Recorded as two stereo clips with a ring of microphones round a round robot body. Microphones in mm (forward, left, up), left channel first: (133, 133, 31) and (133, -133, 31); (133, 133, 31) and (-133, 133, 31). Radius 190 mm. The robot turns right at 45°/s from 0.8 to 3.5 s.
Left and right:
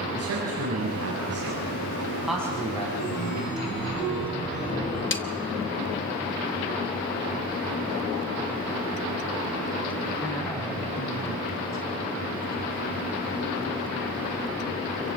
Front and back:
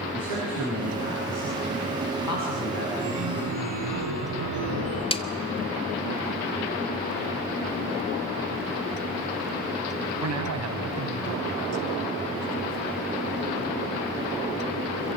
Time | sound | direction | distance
0.1 | a man speaking | 70° right | 6 m
3.0 | a chime | 135° left | 9.5 m
5.1 | a snare drum | 65° left | 2.0 m
10.2 | a man speaking | 170° left | 4 m